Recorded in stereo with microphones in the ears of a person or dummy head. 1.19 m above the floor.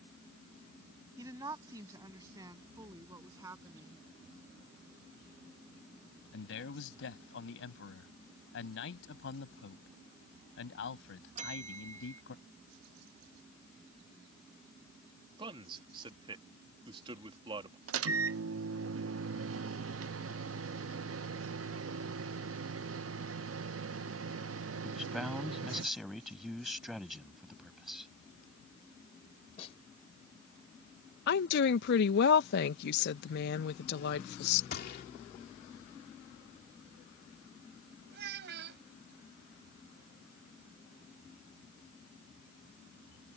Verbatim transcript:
He did not seem to understand fully what was happening. And there was death on the Emperor, a night upon the Pope, and Alfred hiding in deep cr- Buttons, said Pip, who stood with blood upon. It was found necessary to use stratagem for the purpose. I'm doing pretty well, thank you, said the man with a delightful smile.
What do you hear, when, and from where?
1.2 s a woman speaking: 20° right (ahead or behind)
6.3 s a man speaking: 75° left (ahead or behind)
11.3 s a bell: 35° right (ahead or behind)
15.4 s a man speaking: 30° right (ahead or behind)
17.9 s a microwave: 75° right (ahead or behind)
24.8 s a man speaking: 5° right (ahead or behind)
29.6 s a snare drum: 30° left (ahead or behind)
31.3 s a woman speaking: 60° left (ahead or behind)
34.7 s a gunshot: 55° left (ahead or behind)
38.1 s a child speaking: 70° right (ahead or behind)